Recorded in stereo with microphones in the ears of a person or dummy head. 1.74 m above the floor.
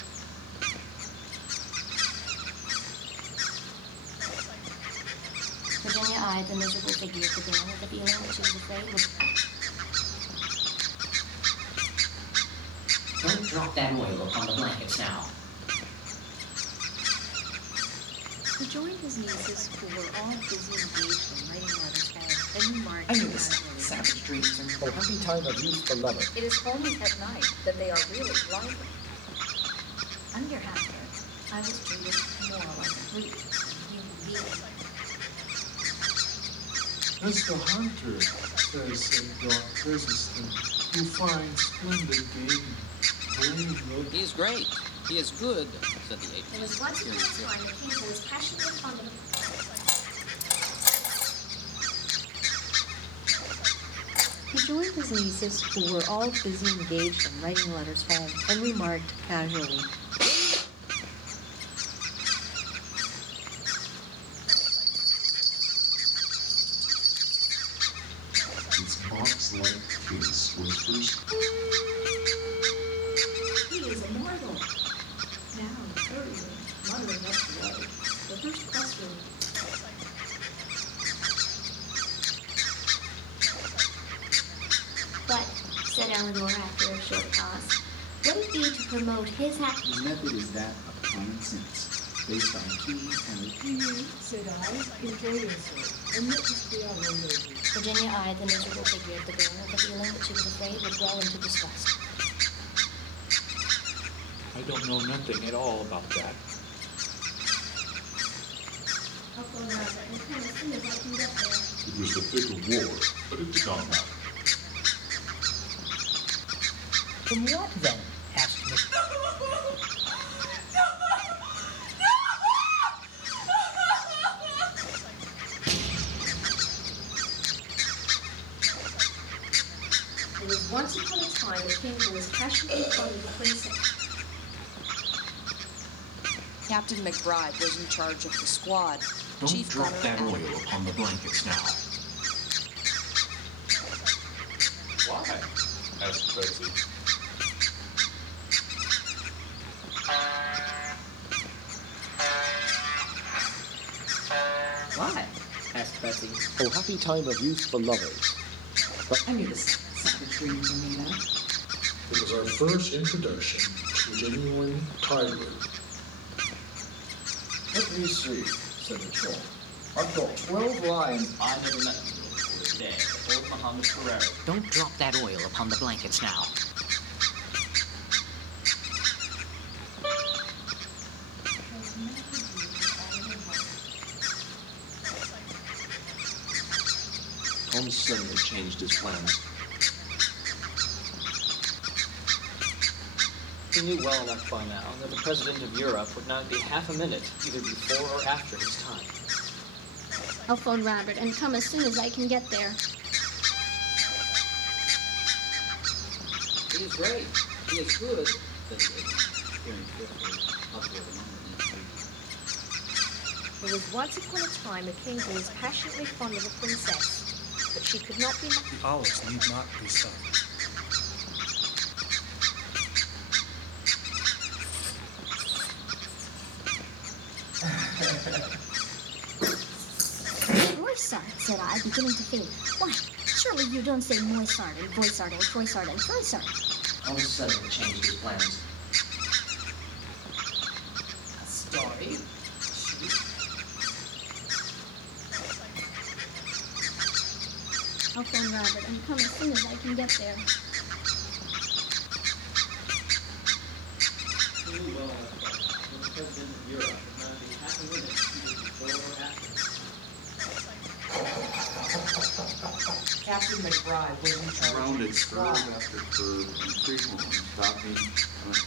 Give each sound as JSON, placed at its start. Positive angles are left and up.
{"t": 5.8, "sound": "a woman speaking", "side_deg": -30, "distance_m": 1.1}
{"t": 9.2, "sound": "a piano", "side_deg": -5, "distance_m": 3.5}
{"t": 13.2, "sound": "a man speaking", "side_deg": -20, "distance_m": 7.5}
{"t": 18.6, "sound": "a woman speaking", "side_deg": -70, "distance_m": 1.0}
{"t": 23.1, "sound": "a woman speaking", "side_deg": 20, "distance_m": 2.5}
{"t": 24.8, "sound": "a man speaking", "side_deg": -10, "distance_m": 1.8}
{"t": 26.4, "sound": "a woman speaking", "side_deg": 20, "distance_m": 2.5}
{"t": 30.3, "sound": "a woman speaking", "side_deg": -75, "distance_m": 2.5}
{"t": 37.2, "sound": "a man speaking", "side_deg": -80, "distance_m": 2.5}
{"t": 44.1, "sound": "a man speaking", "side_deg": 35, "distance_m": 0.6}
{"t": 46.5, "sound": "a man speaking", "side_deg": -65, "distance_m": 5.0}
{"t": 49.3, "sound": "a dropped coin", "side_deg": 20, "distance_m": 3.0}
{"t": 54.5, "sound": "a woman speaking", "side_deg": -10, "distance_m": 1.2}
{"t": 60.2, "sound": "a drill", "side_deg": -50, "distance_m": 8.0}
{"t": 64.5, "sound": "a bell", "side_deg": -60, "distance_m": 1.6}
{"t": 68.8, "sound": "a man speaking", "side_deg": -85, "distance_m": 4.0}
{"t": 71.3, "sound": "a flute", "side_deg": -20, "distance_m": 0.8}
{"t": 73.7, "sound": "a woman speaking", "side_deg": -60, "distance_m": 7.0}
{"t": 79.4, "sound": "a finger snap", "side_deg": -30, "distance_m": 5.5}
{"t": 85.3, "sound": "a woman speaking", "side_deg": -55, "distance_m": 3.5}
{"t": 89.8, "sound": "a man speaking", "side_deg": -10, "distance_m": 3.5}
{"t": 93.6, "sound": "a woman speaking", "side_deg": -60, "distance_m": 3.5}
{"t": 97.8, "sound": "a woman speaking", "side_deg": 35, "distance_m": 1.5}
{"t": 104.5, "sound": "a man speaking", "side_deg": 40, "distance_m": 1.4}
{"t": 109.3, "sound": "a woman speaking", "side_deg": -25, "distance_m": 8.0}
{"t": 111.8, "sound": "a man speaking", "side_deg": -55, "distance_m": 5.5}
{"t": 117.3, "sound": "a man speaking", "side_deg": -5, "distance_m": 1.6}
{"t": 118.9, "sound": "a scream", "side_deg": -50, "distance_m": 1.2}
{"t": 125.7, "sound": "an explosion", "side_deg": -35, "distance_m": 0.9}
{"t": 130.4, "sound": "a man speaking", "side_deg": -45, "distance_m": 7.5}
{"t": 132.7, "sound": "a bird", "side_deg": -35, "distance_m": 4.5}
{"t": 136.7, "sound": "a woman speaking", "side_deg": 50, "distance_m": 0.7}
{"t": 139.4, "sound": "a man speaking", "side_deg": -55, "distance_m": 2.5}
{"t": 145.0, "sound": "a man speaking", "side_deg": -45, "distance_m": 3.5}
{"t": 150.1, "sound": "a buzzer", "side_deg": -65, "distance_m": 2.5}
{"t": 154.9, "sound": "a man speaking", "side_deg": -10, "distance_m": 3.0}
{"t": 156.6, "sound": "a man speaking", "side_deg": -20, "distance_m": 0.5}
{"t": 159.3, "sound": "a woman speaking", "side_deg": -55, "distance_m": 2.5}
{"t": 162.1, "sound": "a man speaking", "side_deg": -85, "distance_m": 5.0}
{"t": 167.7, "sound": "a man speaking", "side_deg": -25, "distance_m": 5.5}
{"t": 171.4, "sound": "a man speaking", "side_deg": -85, "distance_m": 3.0}
{"t": 174.5, "sound": "a man speaking", "side_deg": -75, "distance_m": 0.5}
{"t": 180.0, "sound": "a piano", "side_deg": -5, "distance_m": 2.0}
{"t": 181.7, "sound": "a woman speaking", "side_deg": -10, "distance_m": 8.0}
{"t": 187.7, "sound": "a man speaking", "side_deg": -35, "distance_m": 3.0}
{"t": 193.8, "sound": "a man speaking", "side_deg": -15, "distance_m": 1.6}
{"t": 200.5, "sound": "a woman speaking", "side_deg": -70, "distance_m": 0.6}
{"t": 203.5, "sound": "a trumpet", "side_deg": 75, "distance_m": 0.8}
{"t": 206.7, "sound": "a man speaking", "side_deg": -25, "distance_m": 6.5}
{"t": 213.6, "sound": "a man speaking", "side_deg": -5, "distance_m": 0.8}
{"t": 218.7, "sound": "a man speaking", "side_deg": 50, "distance_m": 0.7}
{"t": 224.6, "sound": "writing", "side_deg": 15, "distance_m": 3.0}
{"t": 227.6, "sound": "laughter", "side_deg": -75, "distance_m": 4.0}
{"t": 229.4, "sound": "a zipper", "side_deg": -25, "distance_m": 6.5}
{"t": 230.8, "sound": "a woman speaking", "side_deg": -70, "distance_m": 0.6}
{"t": 237.0, "sound": "a man speaking", "side_deg": -20, "distance_m": 8.0}
{"t": 241.4, "sound": "a man speaking", "side_deg": -85, "distance_m": 3.5}
{"t": 245.8, "sound": "cutlery clinking", "side_deg": -10, "distance_m": 8.0}
{"t": 248.2, "sound": "a woman speaking", "side_deg": 65, "distance_m": 0.6}
{"t": 254.7, "sound": "a man speaking", "side_deg": -50, "distance_m": 7.0}
{"t": 261.1, "sound": "laughter", "side_deg": -5, "distance_m": 5.0}
{"t": 263.2, "sound": "a woman speaking", "side_deg": -70, "distance_m": 3.0}
{"t": 264.6, "sound": "a man speaking", "side_deg": -60, "distance_m": 1.2}